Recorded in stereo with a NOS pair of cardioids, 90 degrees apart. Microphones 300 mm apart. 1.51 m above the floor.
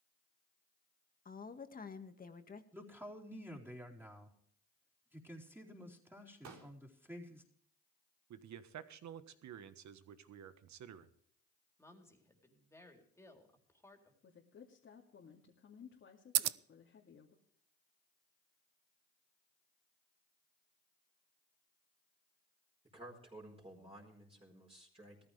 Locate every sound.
1.2 s a woman speaking: 30° left, 1.9 m
2.7 s a man speaking: 5° right, 4 m
6.4 s a pop: 65° right, 4.5 m
8.3 s a man speaking: 70° right, 1.4 m
11.8 s a woman speaking: 10° left, 3.5 m
14.2 s a woman speaking: 45° left, 2.5 m
16.4 s scissors: 65° right, 0.5 m
22.9 s a man speaking: 20° right, 4.5 m